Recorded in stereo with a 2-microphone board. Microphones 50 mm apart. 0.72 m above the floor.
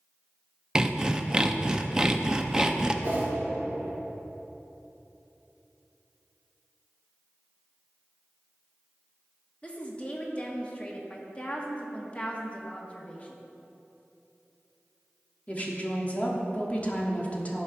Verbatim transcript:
This is daily demonstrated by thousands upon thousands of observations. If she joins up, there'll be time enough to tell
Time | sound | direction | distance
0.8 | sawing | 15° right (ahead or behind) | 0.5 m
3.0 | a whoosh | 35° right (ahead or behind) | 1.9 m
9.6 | a woman speaking | 25° left (ahead or behind) | 1.2 m
15.5 | a woman speaking | 30° left (ahead or behind) | 1.3 m